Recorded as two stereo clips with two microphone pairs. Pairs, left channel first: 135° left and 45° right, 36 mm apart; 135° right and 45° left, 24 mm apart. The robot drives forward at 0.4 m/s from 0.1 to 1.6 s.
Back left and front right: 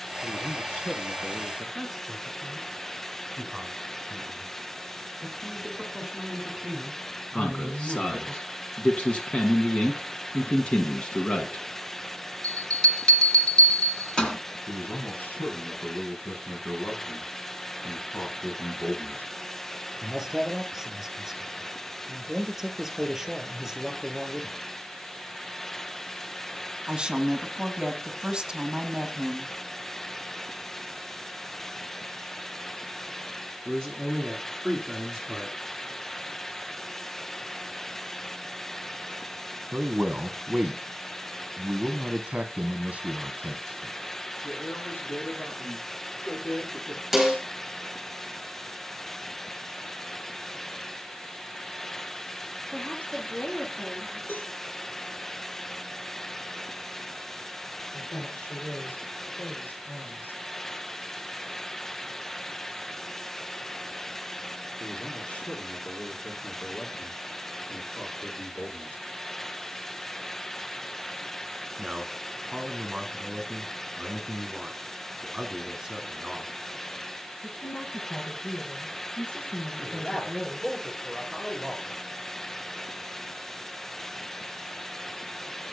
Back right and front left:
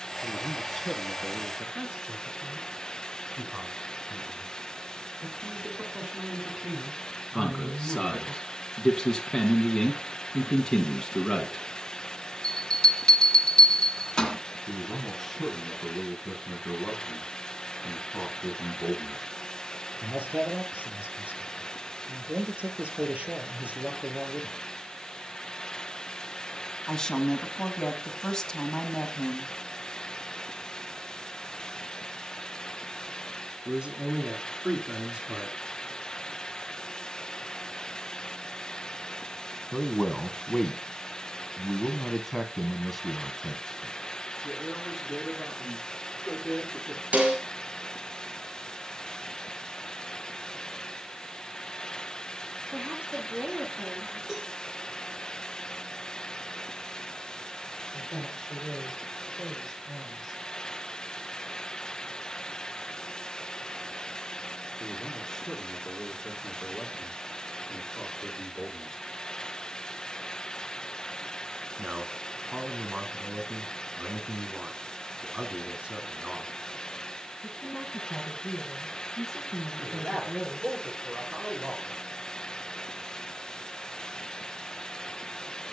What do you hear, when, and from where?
0.2 s a man speaking: 100° left, 3 m; by 1.6 s 115° left, 3 m
1.8 s a man speaking: 35° left, 1.8 m
7.3 s a man speaking: 160° left, 1.4 m
12.4 s a bell: 175° right, 1.8 m
14.7 s a man speaking: 150° left, 5.5 m
20.0 s a man speaking: 35° left, 3.5 m
26.9 s a woman speaking: 95° right, 1.5 m
33.6 s a man speaking: 60° left, 1.7 m
39.7 s a man speaking: 60° right, 1.2 m
44.4 s a man speaking: 130° left, 7 m
47.1 s a snare drum: 35° left, 3.5 m
52.7 s a woman speaking: 80° left, 3 m
54.3 s a cowbell: 120° left, 6 m
57.9 s a woman speaking: 140° left, 5.5 m
64.8 s a man speaking: 155° left, 2.5 m
71.8 s a man speaking: 25° left, 1.8 m
77.4 s a woman speaking: 145° left, 7.5 m
79.8 s a man speaking: 60° left, 4 m